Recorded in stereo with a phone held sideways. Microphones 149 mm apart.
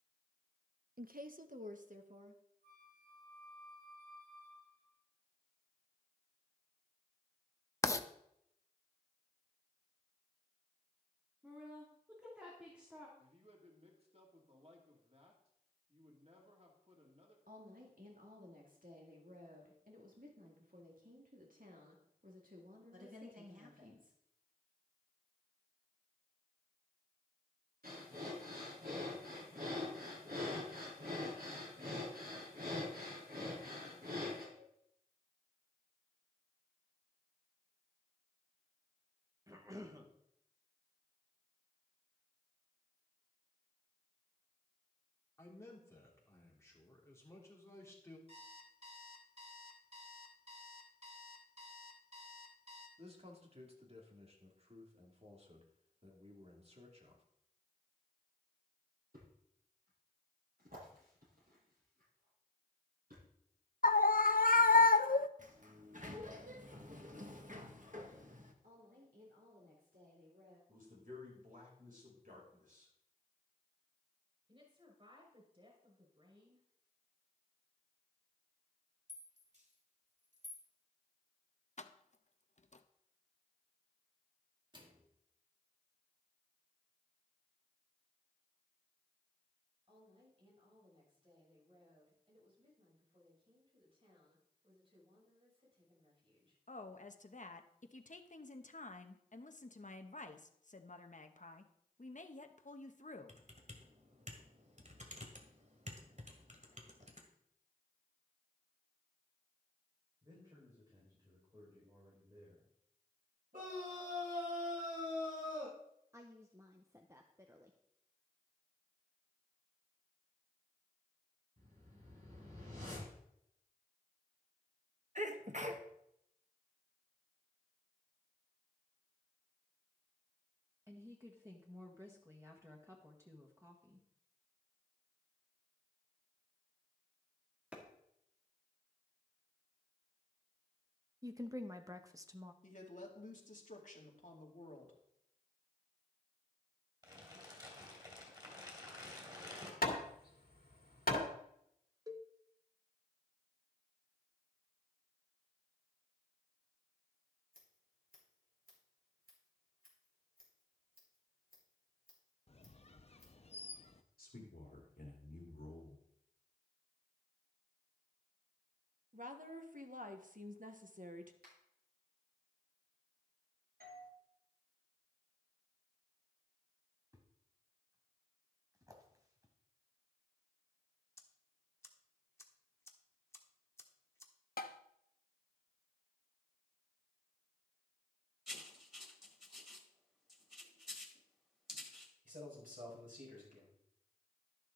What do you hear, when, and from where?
1.0 s a woman speaking: 75° right (ahead or behind), 0.6 m; by 2.4 s 55° right (ahead or behind), 1.8 m
2.6 s a flute: 85° right, 7 m
7.8 s writing: 20° left (ahead or behind), 0.6 m
11.4 s a woman speaking: 10° right (ahead or behind), 2.5 m
13.2 s a man speaking: 45° right (ahead or behind), 2.5 m
17.5 s a woman speaking: 65° right (ahead or behind), 2 m
22.9 s a woman speaking: 70° right (ahead or behind), 6 m
27.8 s breathing: 85° right, 6.5 m
34.5 s a cowbell: 35° right (ahead or behind), 7.5 m
39.5 s a cough: 20° right (ahead or behind), 1.5 m
45.4 s a man speaking: 20° left (ahead or behind), 3.5 m
48.3 s an alarm clock: 45° right (ahead or behind), 1.5 m
53.0 s a man speaking: 45° right (ahead or behind), 2.5 m
59.1 s a thud: 80° right, 7 m
63.8 s a scream: 70° left (ahead or behind), 0.8 m
65.4 s a sliding door: 60° right (ahead or behind), 1.5 m
68.6 s a woman speaking: 85° right, 3 m
70.7 s a man speaking: 65° right (ahead or behind), 6.5 m
74.5 s a woman speaking: 35° right (ahead or behind), 5.5 m
79.1 s a rattle: 55° right (ahead or behind), 4 m
81.8 s keys jangling: 50° left (ahead or behind), 0.7 m
84.7 s a microwave: 30° right (ahead or behind), 2 m
89.9 s a woman speaking: 40° right (ahead or behind), 7.5 m
96.7 s a woman speaking: 55° left (ahead or behind), 1.0 m
103.3 s typing on a keyboard: 50° right (ahead or behind), 1.8 m
110.2 s a man speaking: 25° right (ahead or behind), 5 m
113.5 s a scream: 75° right (ahead or behind), 6 m
116.1 s a woman speaking: 20° right (ahead or behind), 0.8 m
121.6 s a whoosh: 60° right (ahead or behind), 6 m
125.2 s a sneeze: 55° right (ahead or behind), 1.4 m
130.9 s a woman speaking: 20° right (ahead or behind), 1.4 m
137.7 s a clap: 10° right (ahead or behind), 2.5 m
141.2 s a woman speaking: 20° right (ahead or behind), 0.9 m
142.6 s a woman speaking: 55° left (ahead or behind), 2.5 m
147.0 s crumpling: 30° right (ahead or behind), 3 m
149.8 s hammering: 85° left, 2 m
152.1 s a cowbell: 20° right (ahead or behind), 1.0 m
157.5 s scissors: 80° right, 5 m
162.5 s a squeak: 45° left (ahead or behind), 0.7 m
164.2 s a man speaking: 85° left, 2 m
169.1 s a woman speaking: 65° right (ahead or behind), 1.2 m
171.4 s a finger snap: 85° right, 6 m
173.8 s a doorbell: 80° right, 3 m
177.1 s a thud: 20° right (ahead or behind), 2 m
181.2 s ticking: 20° left (ahead or behind), 1.2 m
184.6 s tapping: 90° left, 0.7 m
188.5 s writing: 5° right (ahead or behind), 1.8 m
192.2 s a man speaking: 65° right (ahead or behind), 5.5 m